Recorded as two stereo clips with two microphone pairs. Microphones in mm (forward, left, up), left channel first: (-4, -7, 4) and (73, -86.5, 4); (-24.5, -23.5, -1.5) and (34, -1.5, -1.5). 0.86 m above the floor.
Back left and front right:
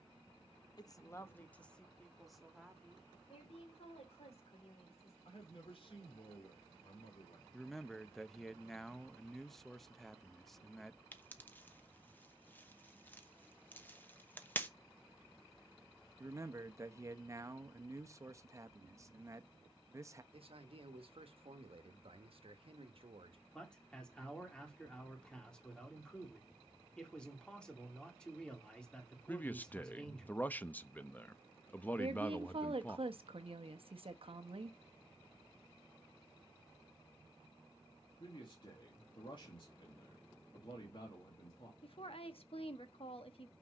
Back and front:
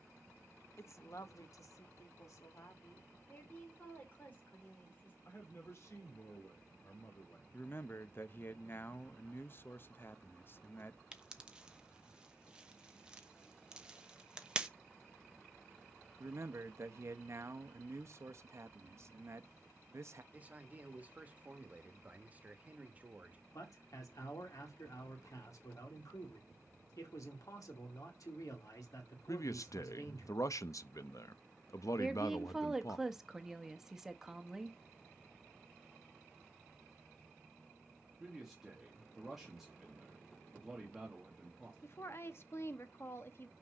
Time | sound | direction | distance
0.8 | a woman speaking | 175° left | 0.7 m
3.3 | a woman speaking | 140° left | 3.5 m
5.2 | a man speaking | 160° left | 3 m
7.5 | a man speaking | 130° right | 0.6 m
11.1 | a pop | 75° left | 1.0 m
16.2 | a man speaking | 5° left | 0.9 m
20.3 | a man speaking | 40° right | 1.3 m
23.5 | a man speaking | 145° right | 2.5 m
29.3 | a man speaking | 150° right | 0.6 m
32.0 | a woman speaking | 60° right | 1.0 m
38.2 | a man speaking | 105° left | 1.8 m
41.8 | a woman speaking | 160° left | 1.0 m